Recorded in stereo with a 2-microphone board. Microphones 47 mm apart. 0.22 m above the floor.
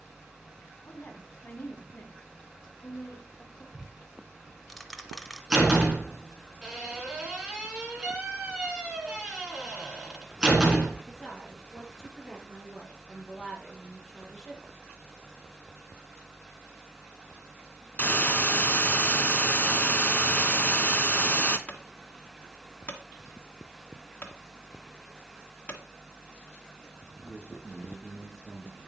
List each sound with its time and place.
0.8 s a woman speaking: 40° left (ahead or behind), 2 m
3.7 s ticking: 5° left (ahead or behind), 1.1 m
5.5 s a door slam: 15° right (ahead or behind), 2 m
11.1 s a woman speaking: 10° left (ahead or behind), 4.5 m
18.0 s a hiss: 30° left (ahead or behind), 0.6 m
21.7 s a clunk: 40° left (ahead or behind), 1.4 m
27.2 s a man speaking: 25° left (ahead or behind), 3 m